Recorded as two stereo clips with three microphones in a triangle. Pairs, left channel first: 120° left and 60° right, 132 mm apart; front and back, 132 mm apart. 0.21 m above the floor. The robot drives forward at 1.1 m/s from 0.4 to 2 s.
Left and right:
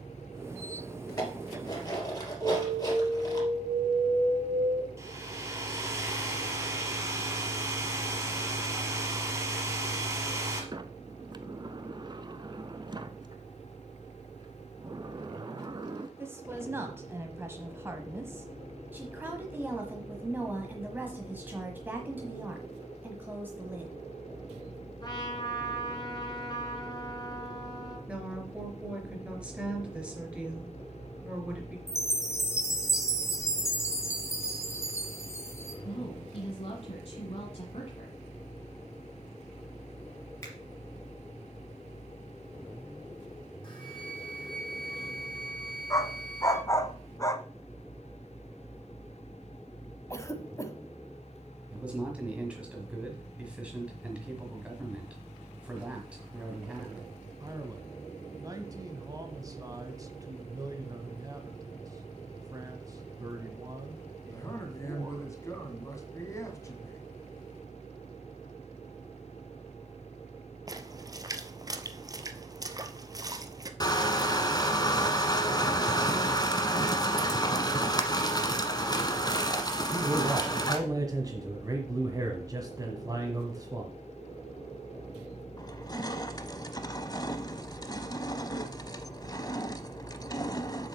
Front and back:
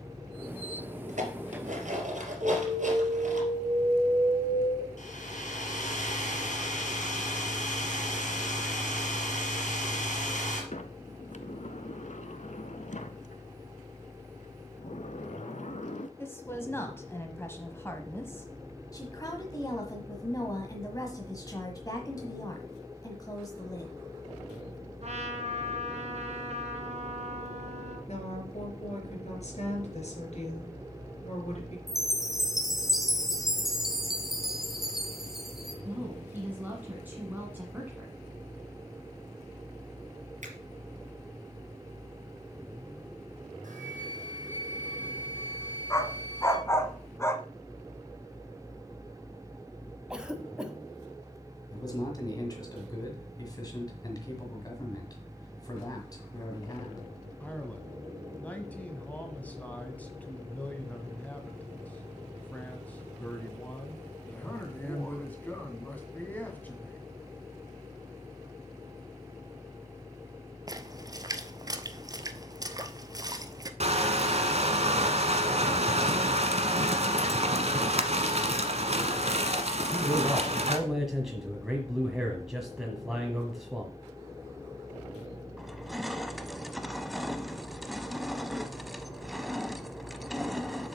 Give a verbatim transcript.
This was not an impression of hardness. She crowded the elephant with Noah and the rest of his charge back into the ark and closed the lid. Now our poor boy could not stand this ordeal, nor would it be... No, he has loved her too well to hurt her. It was not in the interest of good, efficient, and capable government. For that, we already had. Ireland, nineteen homicides to a million of inhabitants. France, thirty-one. The hunter man with his gun must be after me. I called my attention to a great blue heron just then flying over the swamp.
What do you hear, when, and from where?
1.1 s dishes clattering: straight behind, 2.5 m
2.4 s an alarm: 10° left, 4.5 m
5.0 s a hair dryer: 5° left, 4.5 m
10.7 s a sliding door: 5° right, 0.6 m
16.2 s a woman speaking: 35° right, 1.0 m
18.9 s a woman speaking: 5° right, 1.3 m
25.0 s a trumpet: 170° left, 2 m
28.1 s a woman speaking: 20° left, 3.5 m
31.9 s a chime: 100° left, 1.4 m
35.9 s a woman speaking: 110° left, 1.5 m
40.4 s a finger snap: 175° right, 3.5 m
43.6 s a flute: 175° left, 3.5 m
45.9 s a dog barking: 65° left, 0.8 m
50.1 s a cough: 105° left, 1.0 m
51.7 s a man speaking: 10° left, 1.6 m
57.4 s a man speaking: 65° right, 1.5 m
64.3 s a man speaking: 70° left, 1.9 m
70.7 s a splash: 120° right, 0.7 m
73.8 s crushing: 170° left, 1.1 m
79.8 s a man speaking: 95° right, 1.4 m
85.6 s crushing: 90° left, 0.6 m